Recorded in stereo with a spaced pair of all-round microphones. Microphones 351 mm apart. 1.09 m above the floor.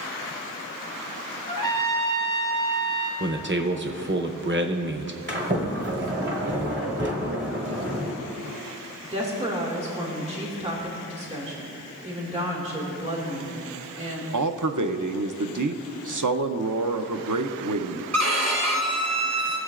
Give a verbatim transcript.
when the tables are full of bread and meat. Desperados formed the chief topic of discussion. Even Don showed blood in it. And all pervading is the deep, sullen roar of a great wind.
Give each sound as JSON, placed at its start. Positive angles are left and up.
{"t": 1.5, "sound": "a trumpet", "side_deg": -75, "distance_m": 1.4}
{"t": 3.2, "sound": "a man speaking", "side_deg": -35, "distance_m": 0.7}
{"t": 5.3, "sound": "a sliding door", "side_deg": -35, "distance_m": 1.2}
{"t": 9.0, "sound": "a woman speaking", "side_deg": -20, "distance_m": 1.8}
{"t": 14.3, "sound": "a man speaking", "side_deg": -65, "distance_m": 0.6}
{"t": 18.1, "sound": "a violin", "side_deg": -50, "distance_m": 1.0}